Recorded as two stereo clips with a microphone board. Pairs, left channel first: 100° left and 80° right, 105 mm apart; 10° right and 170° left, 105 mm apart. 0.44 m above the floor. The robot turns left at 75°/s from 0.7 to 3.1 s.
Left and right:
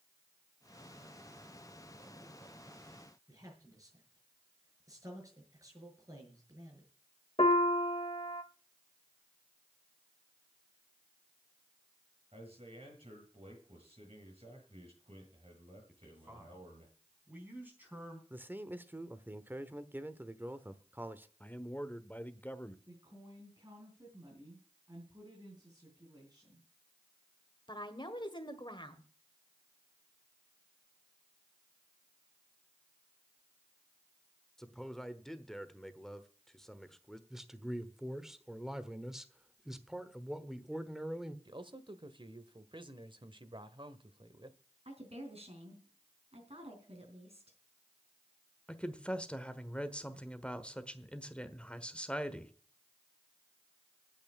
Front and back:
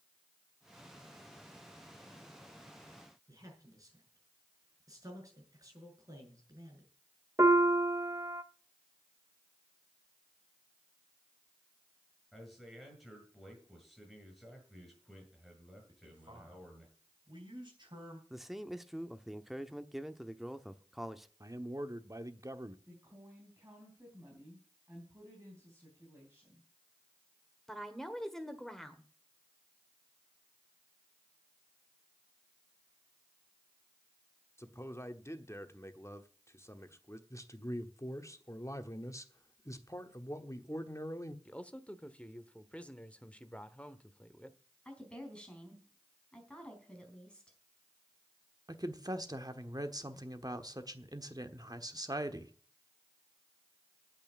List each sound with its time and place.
3.3 s a man speaking: 135° right, 6 m
7.4 s a piano: 115° left, 0.8 m
12.3 s a man speaking: 105° right, 7 m
15.9 s a man speaking: 150° right, 4.5 m
18.3 s a man speaking: 105° right, 0.8 m
21.4 s a man speaking: 160° left, 0.8 m
22.9 s a woman speaking: 130° right, 4 m
27.7 s a woman speaking: 75° left, 1.5 m
34.6 s a man speaking: 15° left, 1.1 m
37.3 s a man speaking: straight ahead, 1.2 m
41.5 s a man speaking: 90° right, 1.1 m
44.9 s a woman speaking: 90° right, 4 m
48.7 s a woman speaking: 175° left, 1.2 m